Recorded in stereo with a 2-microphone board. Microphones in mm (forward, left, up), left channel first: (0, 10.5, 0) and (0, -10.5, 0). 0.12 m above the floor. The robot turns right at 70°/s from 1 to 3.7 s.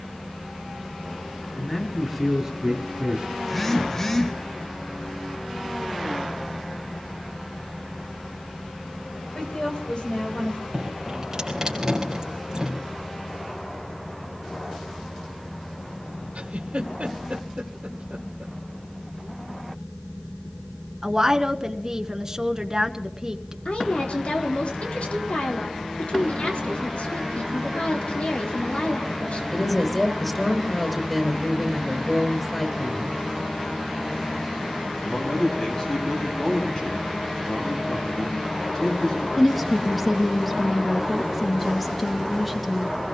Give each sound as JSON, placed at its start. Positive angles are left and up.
{"t": 1.6, "sound": "a man speaking", "azimuth_deg": 155, "distance_m": 2.5}
{"t": 3.4, "sound": "a phone buzzing", "side_deg": -5, "distance_m": 5.5}
{"t": 9.3, "sound": "a woman speaking", "side_deg": 50, "distance_m": 5.5}
{"t": 10.7, "sound": "dripping", "side_deg": -20, "distance_m": 4.5}
{"t": 16.4, "sound": "a giggle", "side_deg": -70, "distance_m": 2.0}
{"t": 21.0, "sound": "a woman speaking", "side_deg": -25, "distance_m": 1.2}
{"t": 23.6, "sound": "a woman speaking", "side_deg": 65, "distance_m": 4.0}
{"t": 29.5, "sound": "a woman speaking", "side_deg": 5, "distance_m": 3.0}
{"t": 35.0, "sound": "a man speaking", "side_deg": 30, "distance_m": 10.0}
{"t": 39.4, "sound": "a woman speaking", "side_deg": 0, "distance_m": 1.6}